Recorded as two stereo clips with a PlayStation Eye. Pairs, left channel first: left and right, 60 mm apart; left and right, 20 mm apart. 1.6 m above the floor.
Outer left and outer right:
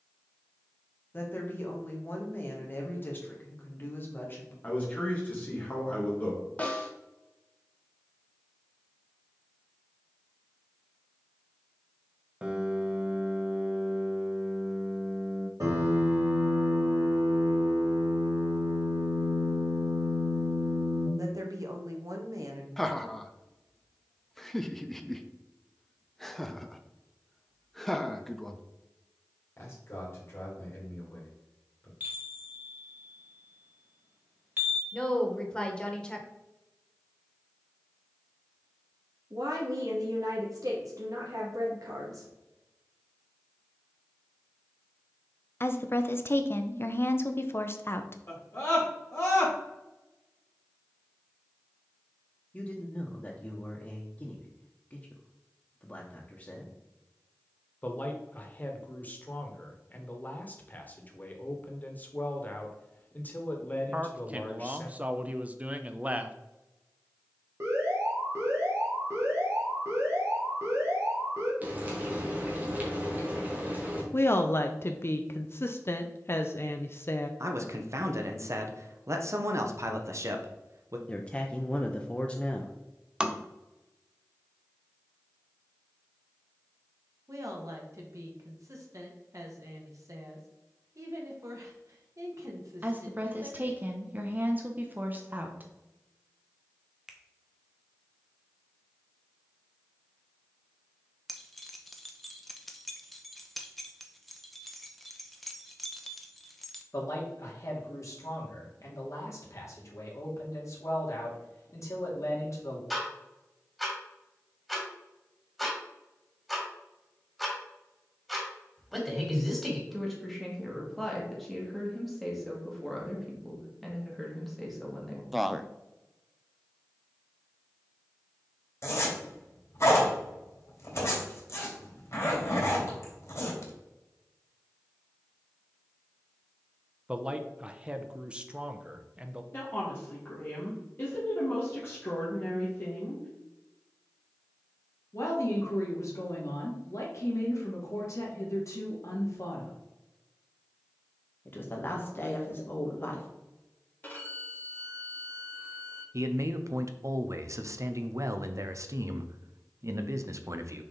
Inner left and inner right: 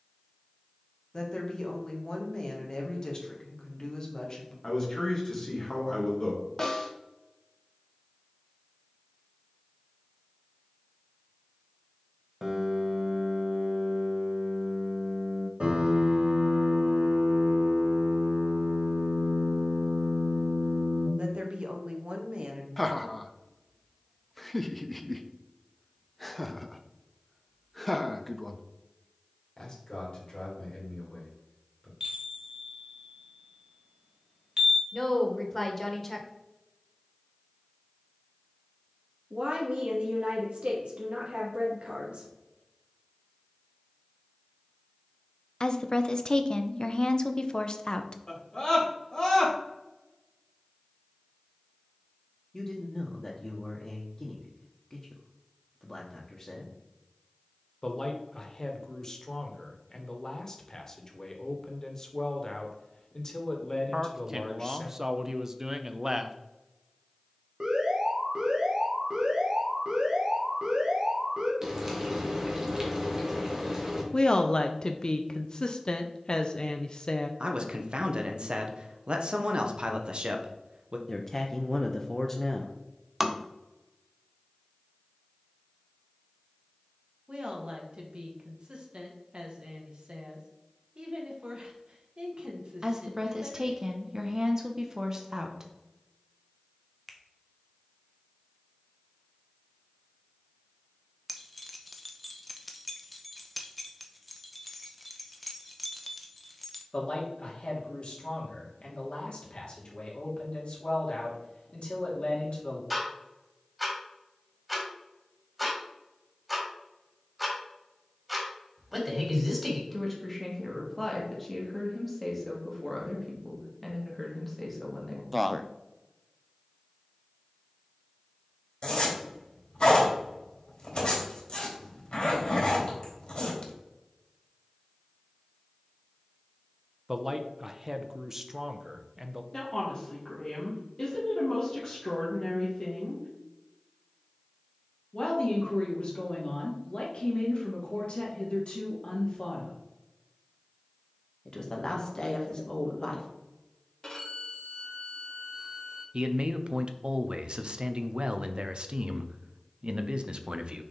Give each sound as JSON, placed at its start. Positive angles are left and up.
{"t": 1.1, "sound": "a woman speaking", "side_deg": 35, "distance_m": 2.0}
{"t": 4.6, "sound": "a man speaking", "side_deg": 30, "distance_m": 2.0}
{"t": 6.6, "sound": "a snare drum", "side_deg": 25, "distance_m": 1.5}
{"t": 12.4, "sound": "a piano", "side_deg": -15, "distance_m": 0.9}
{"t": 15.6, "sound": "a piano", "side_deg": -90, "distance_m": 3.0}
{"t": 21.2, "sound": "a woman speaking", "side_deg": -70, "distance_m": 1.2}
{"t": 22.8, "sound": "laughter", "side_deg": 5, "distance_m": 0.6}
{"t": 29.6, "sound": "a man speaking", "side_deg": 45, "distance_m": 3.0}
{"t": 32.0, "sound": "a chime", "side_deg": -30, "distance_m": 2.0}
{"t": 34.9, "sound": "a woman speaking", "side_deg": 15, "distance_m": 1.3}
{"t": 39.3, "sound": "a woman speaking", "side_deg": -80, "distance_m": 2.0}
{"t": 45.6, "sound": "a woman speaking", "side_deg": 45, "distance_m": 0.7}
{"t": 48.3, "sound": "a scream", "side_deg": 50, "distance_m": 3.0}
{"t": 52.5, "sound": "a man speaking", "side_deg": 25, "distance_m": 1.0}
{"t": 57.8, "sound": "a man speaking", "side_deg": 30, "distance_m": 1.2}
{"t": 63.9, "sound": "a man speaking", "side_deg": -25, "distance_m": 0.5}
{"t": 67.6, "sound": "an alarm", "side_deg": -55, "distance_m": 2.0}
{"t": 71.6, "sound": "frying", "side_deg": -30, "distance_m": 1.7}
{"t": 74.1, "sound": "a woman speaking", "side_deg": 45, "distance_m": 0.6}
{"t": 77.4, "sound": "a man speaking", "side_deg": -55, "distance_m": 1.0}
{"t": 81.1, "sound": "a man speaking", "side_deg": 20, "distance_m": 0.6}
{"t": 83.2, "sound": "tapping", "side_deg": -15, "distance_m": 0.7}
{"t": 87.3, "sound": "a woman speaking", "side_deg": -60, "distance_m": 1.7}
{"t": 92.8, "sound": "a woman speaking", "side_deg": -30, "distance_m": 0.9}
{"t": 97.1, "sound": "a finger snap", "side_deg": -5, "distance_m": 0.9}
{"t": 101.3, "sound": "keys jangling", "side_deg": 5, "distance_m": 0.8}
{"t": 106.9, "sound": "a man speaking", "side_deg": 60, "distance_m": 2.5}
{"t": 112.9, "sound": "ticking", "side_deg": 0, "distance_m": 1.8}
{"t": 119.9, "sound": "a woman speaking", "side_deg": 0, "distance_m": 2.0}
{"t": 125.3, "sound": "a man speaking", "side_deg": 0, "distance_m": 0.5}
{"t": 128.8, "sound": "a zipper", "side_deg": 50, "distance_m": 3.0}
{"t": 133.6, "sound": "a crack", "side_deg": 55, "distance_m": 1.1}
{"t": 137.1, "sound": "a man speaking", "side_deg": -15, "distance_m": 0.7}
{"t": 139.5, "sound": "a woman speaking", "side_deg": 35, "distance_m": 1.8}
{"t": 145.1, "sound": "a woman speaking", "side_deg": 60, "distance_m": 2.5}
{"t": 151.4, "sound": "a woman speaking", "side_deg": 35, "distance_m": 1.8}
{"t": 154.0, "sound": "a violin", "side_deg": 30, "distance_m": 2.5}
{"t": 156.1, "sound": "a man speaking", "side_deg": -60, "distance_m": 0.7}